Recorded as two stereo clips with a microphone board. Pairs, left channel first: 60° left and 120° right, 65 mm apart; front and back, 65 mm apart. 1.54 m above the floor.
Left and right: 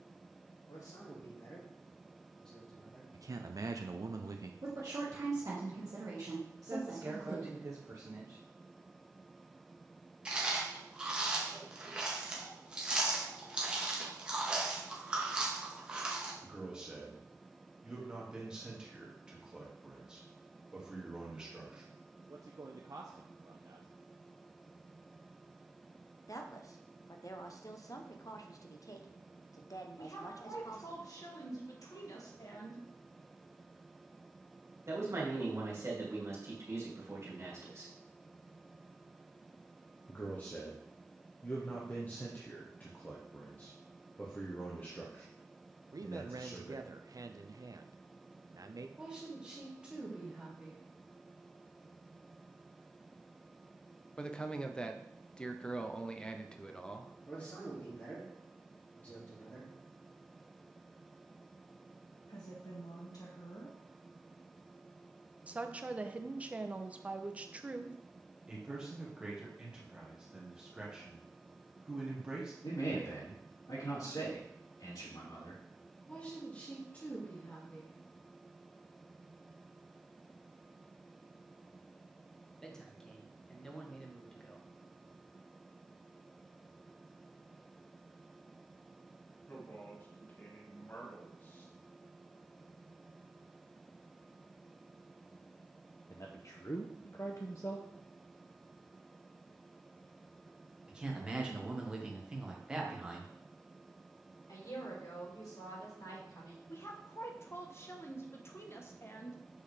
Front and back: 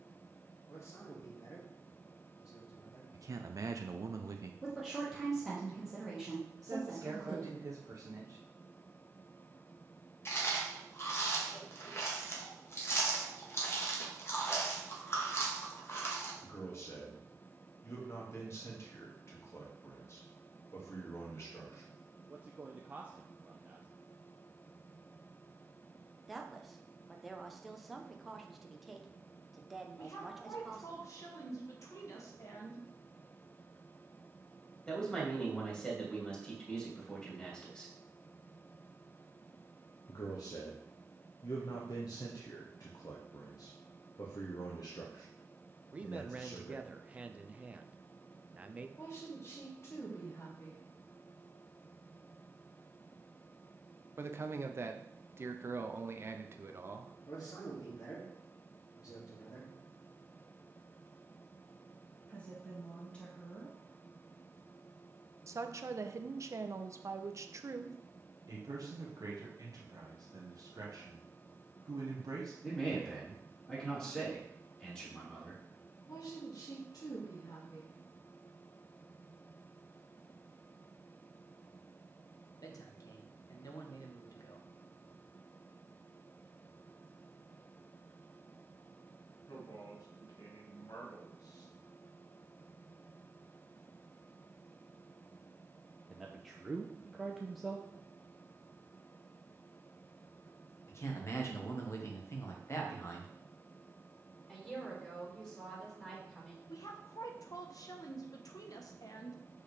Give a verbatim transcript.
Can't imagine a woman living. With but short time spent in consideration, Sunset conclude. To his personage. The girl said, "You have not been sent here to collect bricks, but for your own destruction." What's it going to cost him, Buck asked. Doubtless, but there are still some precautions to be taken to deaden we as much as possible. twelve shillings between us and... That was my meaning when I said that we must teach music before gymnastics. The girl said, "You have not been sent here to collect bricks, but for your own destruction." Three men ran together, hand in hand. I made... Why shouldn't she too be happy? For the coming of that dear girl only added to it all. Well, the sun would be better, observed another. Has it been long to her? Such are the hidden channels by which truth... A person of greater enterprise than discretion, who would embrace... It may have been. I cannot say, answered my mother. Why shouldn't she too be happy? Bedtime came, and no one made a move to go. Kobolds containing marbles. Can that be true? He cried to himself. I can't imagine a woman leaving a thing like that behind. A year ago, you saw this night coming. We have quite twelve shillings between us and...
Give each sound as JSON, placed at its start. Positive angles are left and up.
{"t": 0.7, "sound": "a man speaking", "azimuth_deg": 45, "distance_m": 2.5}
{"t": 3.1, "sound": "a man speaking", "azimuth_deg": -150, "distance_m": 0.5}
{"t": 4.6, "sound": "a woman speaking", "azimuth_deg": -90, "distance_m": 1.5}
{"t": 6.6, "sound": "a man speaking", "azimuth_deg": -155, "distance_m": 1.2}
{"t": 10.2, "sound": "chewing", "azimuth_deg": -45, "distance_m": 1.4}
{"t": 16.4, "sound": "a man speaking", "azimuth_deg": -40, "distance_m": 2.0}
{"t": 22.3, "sound": "a man speaking", "azimuth_deg": -120, "distance_m": 0.6}
{"t": 26.3, "sound": "a woman speaking", "azimuth_deg": 90, "distance_m": 0.9}
{"t": 30.0, "sound": "a woman speaking", "azimuth_deg": 35, "distance_m": 1.8}
{"t": 34.9, "sound": "a man speaking", "azimuth_deg": -75, "distance_m": 2.5}
{"t": 40.1, "sound": "a man speaking", "azimuth_deg": 0, "distance_m": 0.9}
{"t": 45.9, "sound": "a man speaking", "azimuth_deg": -110, "distance_m": 0.6}
{"t": 49.0, "sound": "a woman speaking", "azimuth_deg": -45, "distance_m": 2.5}
{"t": 54.2, "sound": "a man speaking", "azimuth_deg": 135, "distance_m": 0.7}
{"t": 57.3, "sound": "a man speaking", "azimuth_deg": 0, "distance_m": 2.5}
{"t": 62.3, "sound": "a woman speaking", "azimuth_deg": 70, "distance_m": 2.5}
{"t": 65.5, "sound": "a woman speaking", "azimuth_deg": 175, "distance_m": 0.6}
{"t": 68.5, "sound": "a man speaking", "azimuth_deg": 165, "distance_m": 1.2}
{"t": 72.6, "sound": "a man speaking", "azimuth_deg": 80, "distance_m": 3.5}
{"t": 76.1, "sound": "a woman speaking", "azimuth_deg": -5, "distance_m": 1.9}
{"t": 82.6, "sound": "a man speaking", "azimuth_deg": -20, "distance_m": 1.3}
{"t": 89.5, "sound": "a man speaking", "azimuth_deg": 5, "distance_m": 1.8}
{"t": 96.1, "sound": "a man speaking", "azimuth_deg": 95, "distance_m": 0.6}
{"t": 100.9, "sound": "a man speaking", "azimuth_deg": -45, "distance_m": 1.4}
{"t": 104.5, "sound": "a woman speaking", "azimuth_deg": 75, "distance_m": 4.0}
{"t": 106.7, "sound": "a woman speaking", "azimuth_deg": 15, "distance_m": 1.0}